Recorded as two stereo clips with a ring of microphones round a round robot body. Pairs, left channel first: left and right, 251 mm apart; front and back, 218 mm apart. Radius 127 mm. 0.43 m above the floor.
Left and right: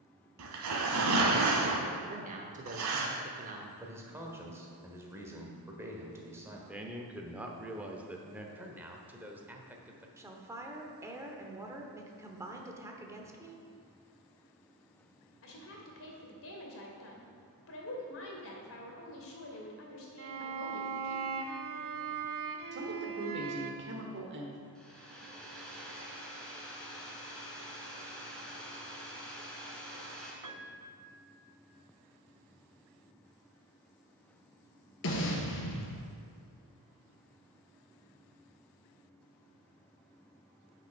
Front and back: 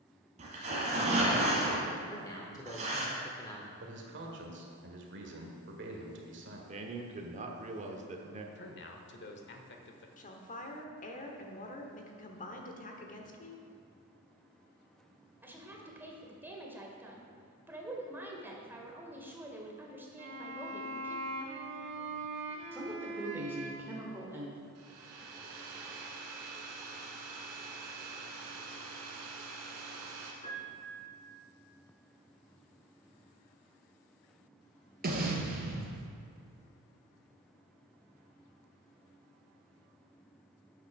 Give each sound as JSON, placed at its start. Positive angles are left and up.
{"t": 0.4, "sound": "tearing paper", "azimuth_deg": -115, "distance_m": 1.8}
{"t": 2.1, "sound": "a man speaking", "azimuth_deg": -60, "distance_m": 0.9}
{"t": 3.8, "sound": "a man speaking", "azimuth_deg": -170, "distance_m": 1.5}
{"t": 6.7, "sound": "a man speaking", "azimuth_deg": -170, "distance_m": 1.0}
{"t": 8.6, "sound": "a man speaking", "azimuth_deg": -10, "distance_m": 1.1}
{"t": 10.2, "sound": "a woman speaking", "azimuth_deg": -20, "distance_m": 1.0}
{"t": 15.4, "sound": "a woman speaking", "azimuth_deg": 100, "distance_m": 2.0}
{"t": 20.2, "sound": "a violin", "azimuth_deg": -130, "distance_m": 0.8}
{"t": 22.7, "sound": "a man speaking", "azimuth_deg": -105, "distance_m": 1.2}
{"t": 24.8, "sound": "a hair dryer", "azimuth_deg": 175, "distance_m": 1.7}
{"t": 30.4, "sound": "a piano", "azimuth_deg": -70, "distance_m": 0.9}
{"t": 35.0, "sound": "an explosion", "azimuth_deg": 135, "distance_m": 1.8}